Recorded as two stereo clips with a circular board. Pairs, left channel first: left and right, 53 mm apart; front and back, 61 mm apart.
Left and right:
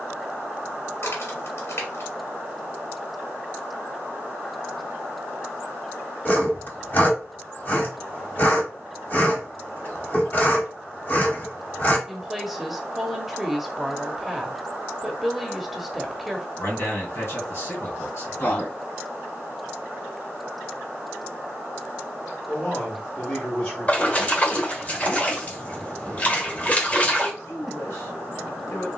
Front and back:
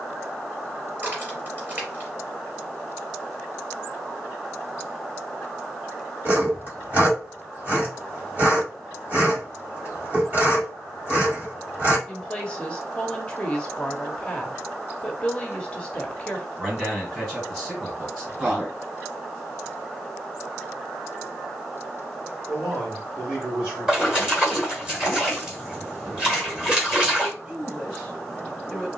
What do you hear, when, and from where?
1.0 s a crack: 120° left, 2.5 m
6.2 s sawing: 130° left, 1.7 m
12.1 s a woman speaking: 15° right, 0.8 m
16.6 s a man speaking: 105° left, 3 m
18.4 s a man speaking: 105° left, 3 m
22.5 s a man speaking: 125° left, 1.8 m
23.9 s a splash: 115° left, 1.7 m
27.4 s a woman speaking: 105° left, 2.5 m